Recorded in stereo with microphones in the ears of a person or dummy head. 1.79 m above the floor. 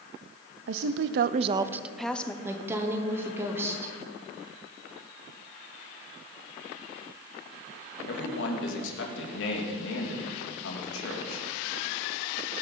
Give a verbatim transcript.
I simply felt resolved to pass my... Like dining with a ghost. Everyone is expecting Nay and Nandon to come to church.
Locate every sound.
0.7 s a woman speaking: 70° right (ahead or behind), 0.7 m; by 2.3 s 10° left (ahead or behind), 1.0 m
2.4 s a woman speaking: 15° right (ahead or behind), 1.1 m
8.1 s a man speaking: 80° left, 3 m